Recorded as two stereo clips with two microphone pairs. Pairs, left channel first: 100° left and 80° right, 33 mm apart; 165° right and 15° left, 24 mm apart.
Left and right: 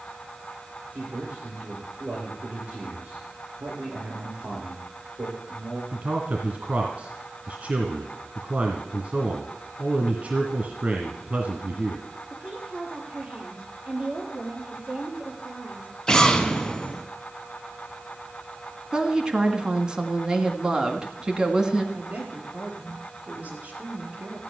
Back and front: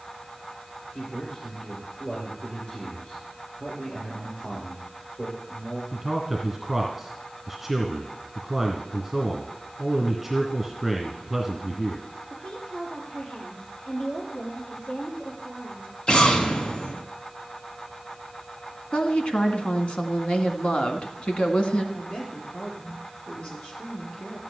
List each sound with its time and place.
0.9 s a man speaking: 110° right, 7 m
5.9 s a man speaking: 60° right, 1.7 m
12.3 s a woman speaking: 130° right, 5 m
16.1 s an explosion: 160° left, 1.3 m
18.9 s a woman speaking: 140° right, 1.6 m
21.9 s a woman speaking: 120° right, 5 m